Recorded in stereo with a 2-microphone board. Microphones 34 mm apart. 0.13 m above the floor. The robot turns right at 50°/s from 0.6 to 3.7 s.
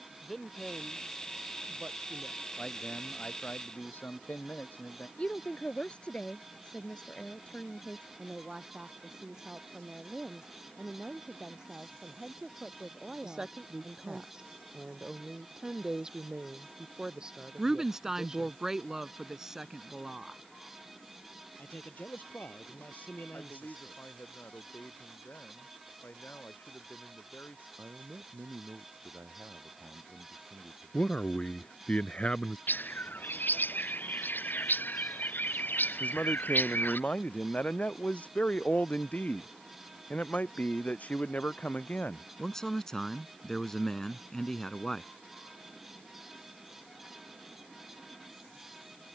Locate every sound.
0.2 s a man speaking: 10° left (ahead or behind); by 2.4 s 70° right (ahead or behind)
2.6 s a man speaking: 15° left; by 5.1 s 70° left
5.2 s a woman speaking: 35° left (ahead or behind)
8.2 s a woman speaking: 20° right (ahead or behind)
13.2 s a woman speaking: 20° right (ahead or behind)
17.6 s a woman speaking: 15° right (ahead or behind)
21.6 s a man speaking: 60° left (ahead or behind)
23.3 s a man speaking: 75° left (ahead or behind)
27.8 s a man speaking: 75° right (ahead or behind)
30.9 s a man speaking: 40° left (ahead or behind)
32.7 s a bird: 75° left (ahead or behind)
36.0 s a man speaking: 45° left (ahead or behind)
42.4 s a man speaking: 15° left (ahead or behind)